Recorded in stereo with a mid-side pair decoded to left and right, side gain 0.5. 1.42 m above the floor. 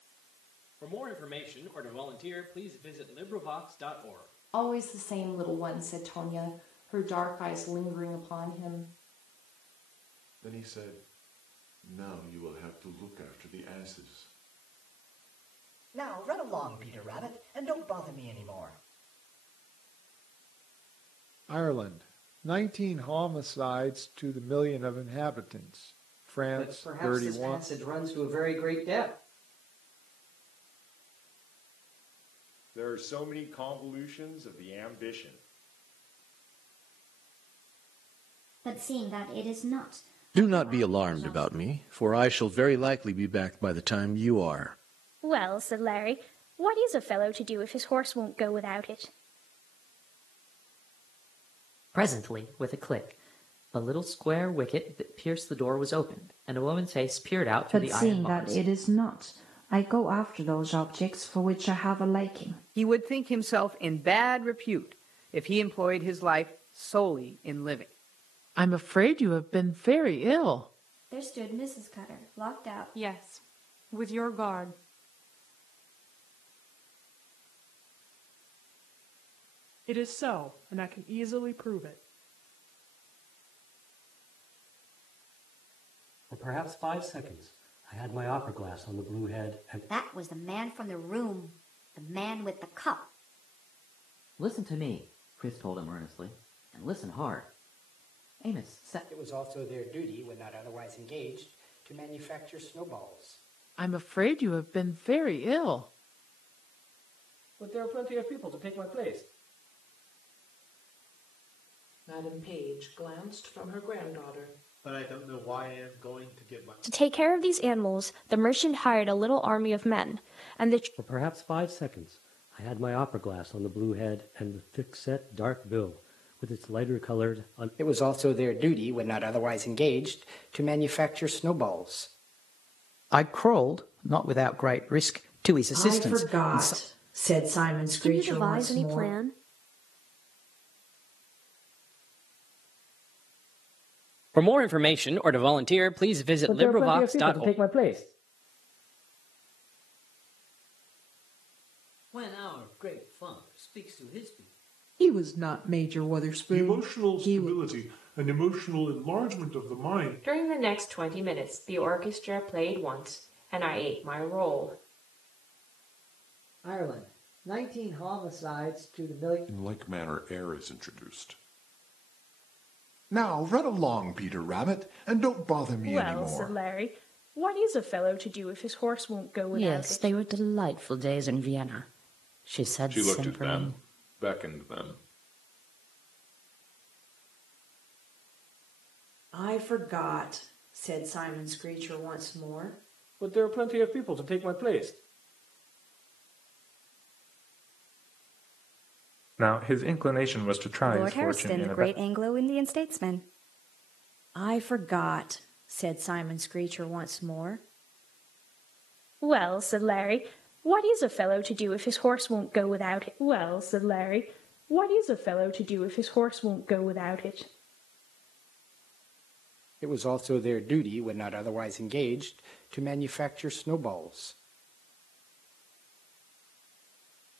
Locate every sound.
0.8 s a man speaking: 40° left, 5 m
4.5 s a woman speaking: 70° left, 3.5 m
10.4 s a man speaking: 70° right, 5 m
15.9 s a man speaking: 35° right, 8 m
21.5 s a man speaking: 35° right, 1.4 m
26.6 s a man speaking: 50° right, 5 m
32.8 s a man speaking: 70° left, 3 m
38.6 s a woman speaking: 40° right, 3 m
40.4 s a man speaking: 40° right, 0.6 m
45.2 s a woman speaking: 60° right, 0.7 m
52.0 s a man speaking: 5° left, 1.3 m
57.7 s a woman speaking: 25° right, 1.6 m
62.8 s a man speaking: 35° right, 1.0 m
68.6 s a woman speaking: 30° right, 0.6 m
71.1 s a woman speaking: 30° right, 3.5 m
73.0 s a woman speaking: 15° right, 2.0 m
79.9 s a woman speaking: 70° right, 1.4 m
86.3 s a man speaking: 10° right, 8 m
89.9 s a woman speaking: straight ahead, 3.5 m
94.4 s a man speaking: 35° left, 1.7 m
99.1 s a man speaking: 30° right, 8 m
103.8 s a woman speaking: 30° left, 0.7 m
107.6 s a man speaking: 30° right, 6.5 m
112.1 s a woman speaking: 45° left, 5.5 m
114.8 s a man speaking: 45° left, 5 m
116.8 s a woman speaking: 5° right, 0.8 m
121.0 s a man speaking: 40° left, 0.7 m
127.8 s a man speaking: 10° left, 2 m
133.1 s a man speaking: 30° left, 0.8 m
135.7 s a woman speaking: 35° right, 4.5 m
138.0 s a woman speaking: 60° right, 0.6 m
144.4 s a man speaking: 10° right, 0.6 m
146.5 s a man speaking: 55° left, 1.1 m
152.1 s a man speaking: 60° left, 4.5 m
155.0 s a woman speaking: 40° right, 1.3 m
156.5 s a man speaking: 55° right, 4 m
160.2 s a woman speaking: 20° right, 6.5 m
166.6 s a man speaking: 25° right, 4 m
169.5 s a man speaking: 20° left, 1.6 m
173.1 s a man speaking: 20° right, 2.5 m
175.9 s a woman speaking: 20° left, 1.9 m
179.5 s a woman speaking: 30° right, 1.4 m
182.9 s a man speaking: 10° left, 3.5 m
189.3 s a woman speaking: 65° right, 5 m
193.2 s a man speaking: 25° right, 3 m
199.4 s a man speaking: 15° right, 2 m
200.9 s a woman speaking: 55° right, 0.9 m
204.3 s a woman speaking: 25° right, 1.4 m
209.2 s a woman speaking: 20° right, 1.2 m
213.2 s a woman speaking: 70° left, 1.0 m
219.8 s a man speaking: 25° right, 1.0 m